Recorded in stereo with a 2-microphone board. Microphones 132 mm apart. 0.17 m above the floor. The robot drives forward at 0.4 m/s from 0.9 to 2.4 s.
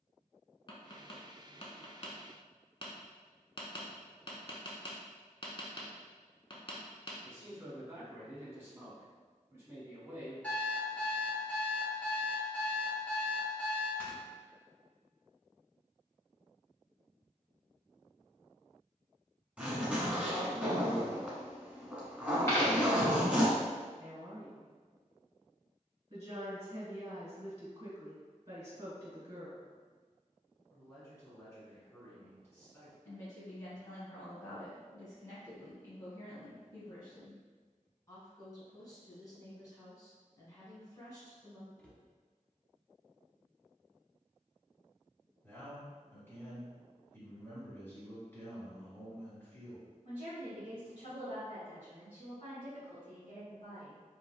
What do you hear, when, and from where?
0.7 s tapping: 40° left (ahead or behind), 0.7 m; by 7.1 s 45° left (ahead or behind), 0.6 m
7.2 s a man speaking: 20° right (ahead or behind), 1.0 m
10.4 s an alarm clock: 10° left (ahead or behind), 1.1 m
14.0 s snoring: 20° right (ahead or behind), 1.5 m
19.6 s a zipper: 10° right (ahead or behind), 1.0 m
22.5 s a dropped coin: 25° left (ahead or behind), 1.4 m
24.0 s a woman speaking: 35° right (ahead or behind), 1.3 m
30.7 s a man speaking: 25° left (ahead or behind), 1.3 m
33.0 s a woman speaking: 30° left (ahead or behind), 1.1 m
38.1 s a woman speaking: 30° left (ahead or behind), 1.1 m
41.8 s a cupboard door: 10° left (ahead or behind), 0.6 m
45.4 s a man speaking: 15° left (ahead or behind), 1.5 m
50.0 s a woman speaking: 50° left (ahead or behind), 1.9 m